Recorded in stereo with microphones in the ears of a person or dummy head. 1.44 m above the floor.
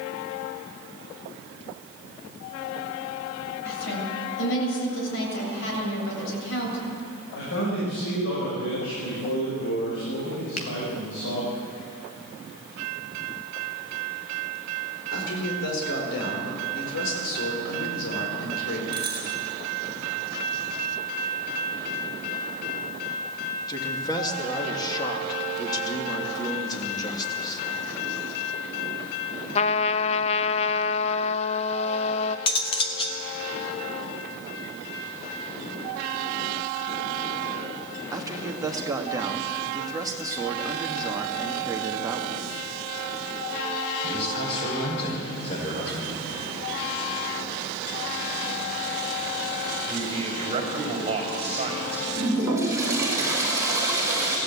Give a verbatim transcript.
The many sleepless nights I've had on your brother's account. I found him seated on a bench before the door, smoking his pipe in the soft. After he had thus got down, he thrust the sword under his arm and carried it. To confess that I was shocked were to do my feelings injustice. After he had thus got down, he thrust the sword under his arm and carried it about him. "This house for renting," said her husband. "You need a director of law to sign it."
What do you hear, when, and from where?
3.6 s a woman speaking: 70° left (ahead or behind), 7.5 m
7.3 s a man speaking: 65° left (ahead or behind), 7 m
10.6 s a finger snap: 40° left (ahead or behind), 1.5 m
15.1 s a man speaking: 75° left (ahead or behind), 4 m
18.9 s a bicycle bell: 25° right (ahead or behind), 4 m
23.7 s a man speaking: 25° left (ahead or behind), 3 m
29.6 s a trumpet: 35° left (ahead or behind), 0.6 m
32.5 s cutlery clinking: 30° left (ahead or behind), 1.1 m
38.1 s a man speaking: 20° right (ahead or behind), 1.9 m
44.0 s a man speaking: 45° left (ahead or behind), 6 m
49.9 s a man speaking: 30° right (ahead or behind), 6 m
52.2 s a toilet flushing: 20° right (ahead or behind), 5 m